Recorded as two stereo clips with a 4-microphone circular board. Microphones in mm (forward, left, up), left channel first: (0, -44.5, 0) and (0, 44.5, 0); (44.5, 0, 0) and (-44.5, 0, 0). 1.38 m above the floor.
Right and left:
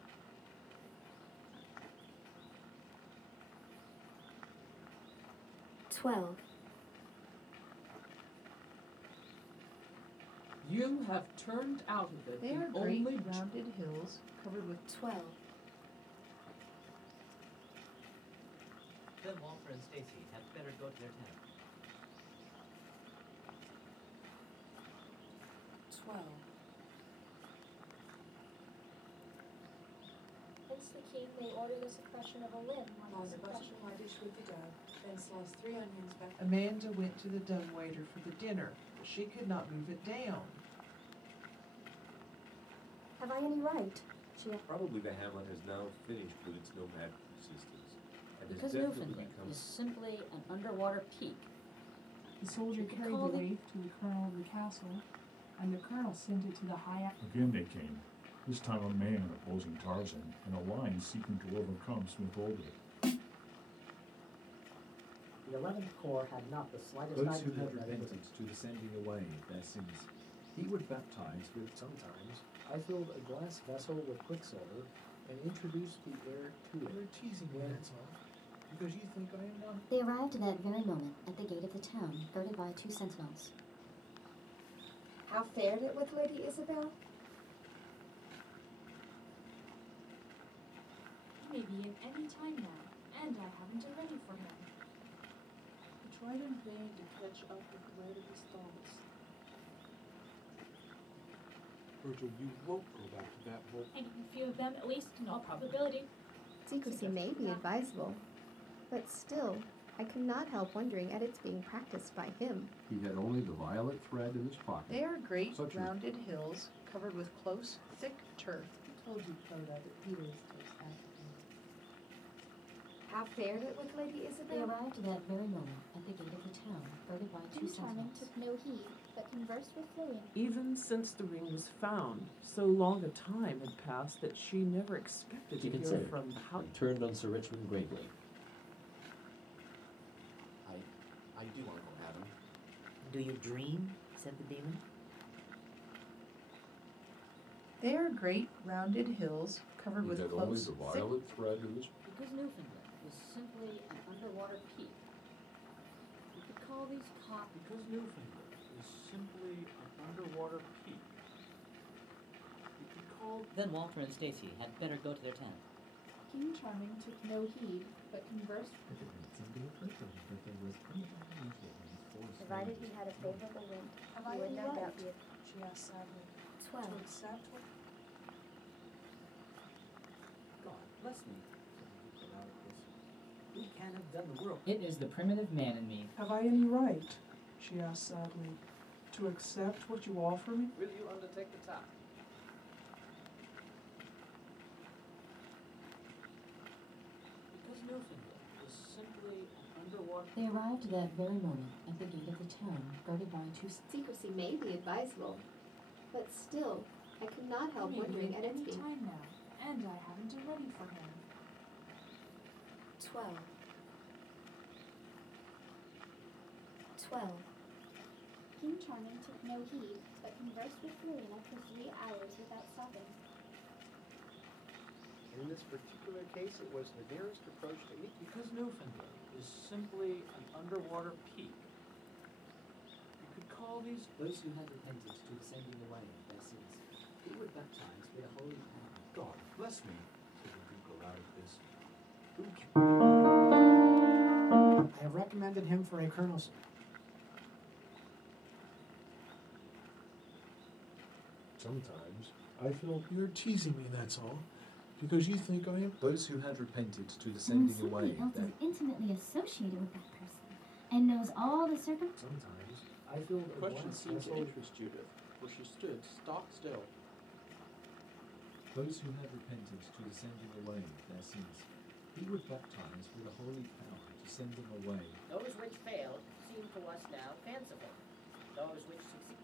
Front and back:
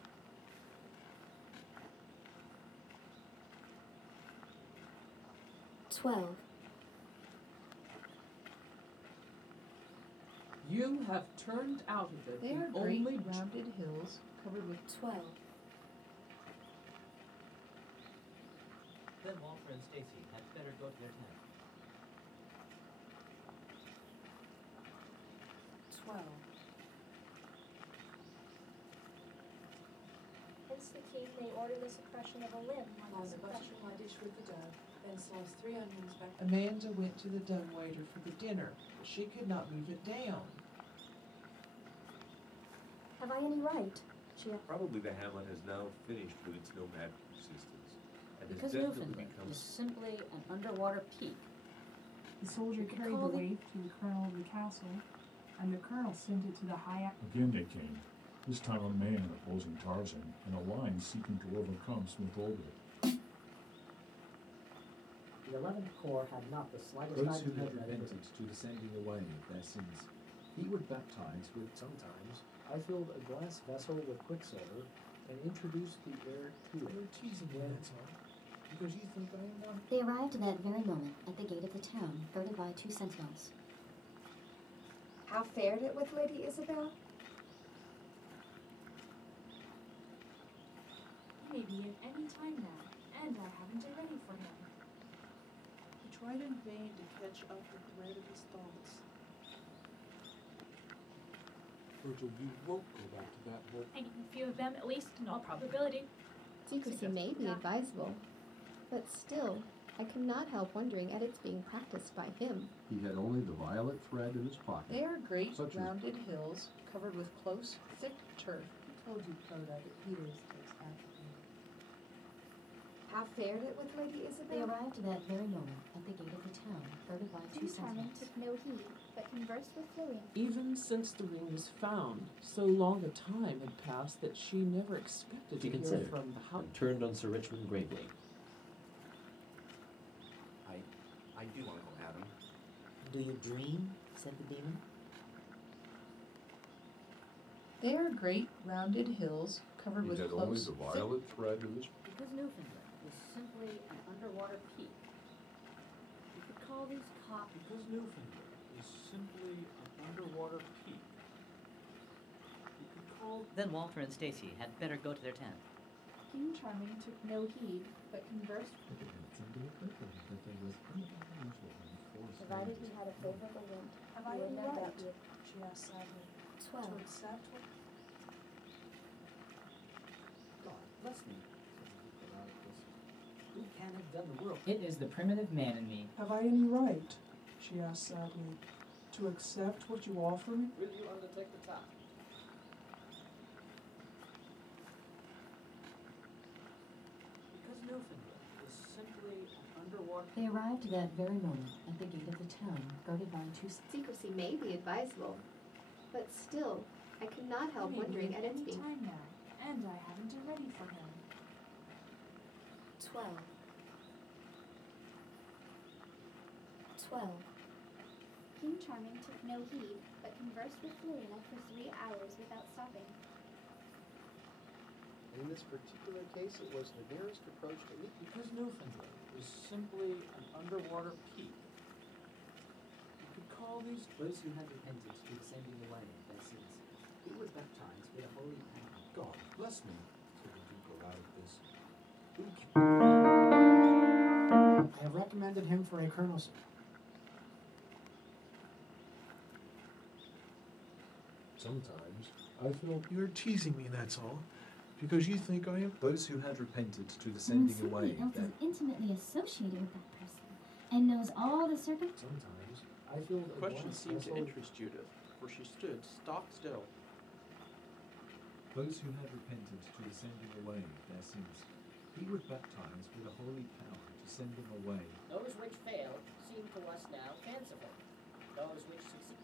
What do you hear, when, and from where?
5.9 s a woman speaking: 20° right, 0.8 m
10.6 s a woman speaking: 125° right, 0.7 m
12.4 s a woman speaking: 155° left, 0.6 m
14.9 s a woman speaking: 175° right, 1.0 m
19.2 s a man speaking: 175° right, 1.1 m
25.9 s a woman speaking: 105° left, 1.1 m
30.7 s a woman speaking: 120° left, 1.0 m
33.1 s a woman speaking: 145° right, 1.1 m
36.4 s a woman speaking: 160° left, 1.3 m
43.2 s a woman speaking: 40° left, 0.7 m
44.7 s a man speaking: 100° right, 1.0 m
48.5 s a man speaking: 130° right, 0.8 m
52.4 s a woman speaking: 115° right, 1.4 m
57.2 s a man speaking: 165° left, 1.4 m
63.0 s a snare drum: 170° right, 1.4 m
65.5 s a man speaking: 175° right, 0.8 m
67.2 s a man speaking: 155° left, 0.6 m
71.8 s a man speaking: 45° left, 0.7 m
76.9 s a man speaking: 170° left, 1.4 m
79.9 s a woman speaking: 135° right, 0.8 m
85.3 s a woman speaking: 70° left, 0.9 m
91.4 s a woman speaking: 125° left, 0.9 m
96.0 s a woman speaking: 90° left, 0.8 m
102.0 s a woman speaking: 15° right, 0.7 m
103.9 s a woman speaking: 95° right, 0.8 m
106.7 s a woman speaking: 145° left, 0.5 m
112.9 s a man speaking: 165° left, 1.5 m
114.9 s a woman speaking: 170° left, 1.0 m
118.9 s a woman speaking: 120° right, 1.3 m
123.1 s a woman speaking: 155° left, 1.0 m
124.5 s a woman speaking: 120° right, 1.2 m
127.5 s a woman speaking: 125° left, 0.6 m
130.3 s a woman speaking: 160° right, 0.5 m
135.6 s a man speaking: 75° right, 0.6 m
140.7 s a man speaking: 115° left, 0.9 m
143.0 s a man speaking: 20° left, 0.6 m
147.8 s a woman speaking: 25° left, 0.7 m
150.0 s a man speaking: 75° right, 0.7 m
152.1 s a man speaking: 105° left, 0.7 m
157.5 s a man speaking: 10° left, 0.6 m
163.6 s a man speaking: 85° left, 0.5 m
166.3 s a woman speaking: 115° right, 0.7 m
168.9 s a man speaking: 165° left, 1.5 m
172.4 s a woman speaking: 10° right, 0.5 m
174.1 s a woman speaking: 40° right, 0.9 m
176.6 s a woman speaking: 160° left, 0.8 m
180.6 s a man speaking: 160° right, 0.9 m
184.7 s a man speaking: 120° right, 1.3 m
186.2 s a woman speaking: 170° right, 1.2 m
190.8 s a man speaking: 170° left, 1.1 m
197.5 s a man speaking: 120° right, 0.9 m
200.3 s a woman speaking: 65° left, 1.0 m
203.9 s a woman speaking: 85° left, 0.9 m
207.8 s a woman speaking: 135° left, 0.8 m
213.0 s a woman speaking: 135° right, 1.1 m
217.0 s a woman speaking: 170° left, 1.3 m
218.6 s a woman speaking: 90° left, 0.8 m
225.3 s a man speaking: 20° right, 0.8 m
228.2 s a man speaking: 165° left, 1.0 m
234.2 s a man speaking: 120° right, 0.9 m
239.1 s a man speaking: 170° left, 1.1 m
242.8 s a piano: 85° left, 0.6 m
244.9 s a man speaking: 140° left, 0.8 m
251.6 s a man speaking: 20° right, 0.8 m
253.1 s a man speaking: 80° right, 0.6 m
256.0 s a man speaking: 50° left, 0.7 m
257.5 s a woman speaking: 165° left, 1.6 m
262.2 s a man speaking: 155° left, 0.9 m
263.5 s a woman speaking: 85° left, 0.7 m
268.7 s a man speaking: 115° right, 1.3 m
275.3 s a man speaking: 165° left, 0.9 m